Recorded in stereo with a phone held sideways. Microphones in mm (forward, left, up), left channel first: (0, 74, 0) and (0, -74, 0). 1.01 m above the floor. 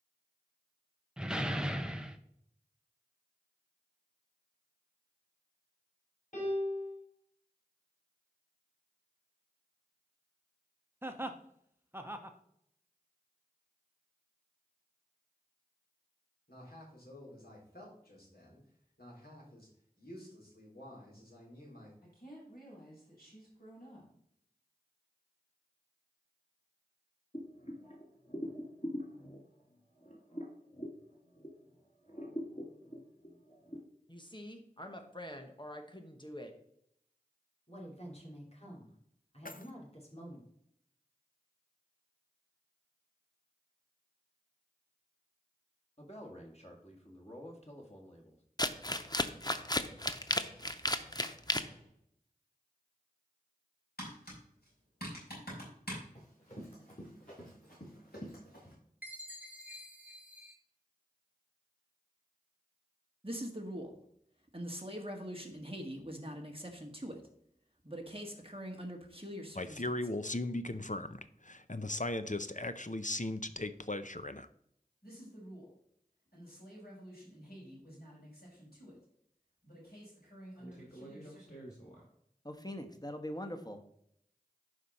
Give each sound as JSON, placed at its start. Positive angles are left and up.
{"t": 1.2, "sound": "a door slam", "side_deg": -5, "distance_m": 0.6}
{"t": 6.3, "sound": "a piano", "side_deg": 55, "distance_m": 6.0}
{"t": 11.0, "sound": "laughter", "side_deg": -15, "distance_m": 0.8}
{"t": 16.5, "sound": "a man speaking", "side_deg": 75, "distance_m": 4.0}
{"t": 22.0, "sound": "a woman speaking", "side_deg": 70, "distance_m": 6.0}
{"t": 27.3, "sound": "boiling", "side_deg": 45, "distance_m": 2.5}
{"t": 34.1, "sound": "a woman speaking", "side_deg": 30, "distance_m": 1.0}
{"t": 37.7, "sound": "a woman speaking", "side_deg": 40, "distance_m": 2.5}
{"t": 39.5, "sound": "keys jangling", "side_deg": 60, "distance_m": 0.6}
{"t": 46.0, "sound": "a man speaking", "side_deg": 45, "distance_m": 1.9}
{"t": 48.6, "sound": "crumpling", "side_deg": 25, "distance_m": 0.6}
{"t": 54.0, "sound": "tapping", "side_deg": 85, "distance_m": 4.5}
{"t": 56.1, "sound": "running footsteps", "side_deg": 45, "distance_m": 5.5}
{"t": 59.0, "sound": "a chime", "side_deg": -10, "distance_m": 1.6}
{"t": 63.2, "sound": "a man speaking", "side_deg": -35, "distance_m": 1.6}
{"t": 69.5, "sound": "a man speaking", "side_deg": 55, "distance_m": 0.6}
{"t": 75.0, "sound": "a man speaking", "side_deg": 75, "distance_m": 5.5}
{"t": 80.5, "sound": "a man speaking", "side_deg": 55, "distance_m": 3.0}
{"t": 82.5, "sound": "a man speaking", "side_deg": 25, "distance_m": 1.0}